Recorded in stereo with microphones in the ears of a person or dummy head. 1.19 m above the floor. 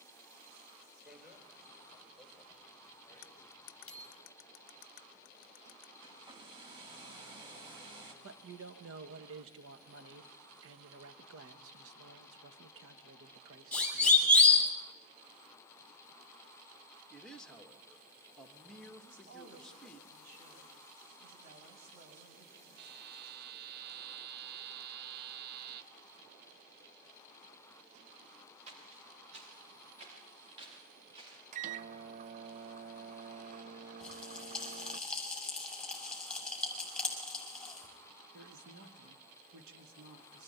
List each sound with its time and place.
1.1 s a bicycle bell: 5° right (ahead or behind), 3.5 m; by 4.1 s 10° left (ahead or behind), 5 m
3.2 s cutlery clinking: 50° left (ahead or behind), 0.6 m
6.0 s a hair dryer: 25° right (ahead or behind), 4 m
8.2 s a man speaking: 70° right (ahead or behind), 1.7 m
13.7 s a siren: 5° left (ahead or behind), 6 m
17.1 s a man speaking: 5° left (ahead or behind), 1.7 m
19.0 s a woman speaking: 55° right (ahead or behind), 7.5 m
22.8 s a buzzer: 55° right (ahead or behind), 0.7 m
28.7 s footsteps: 35° right (ahead or behind), 7 m; by 31.4 s 25° right (ahead or behind), 9 m
31.5 s a microwave: 40° right (ahead or behind), 0.5 m
34.0 s a pop: 5° left (ahead or behind), 7 m
38.3 s a man speaking: 75° right (ahead or behind), 2 m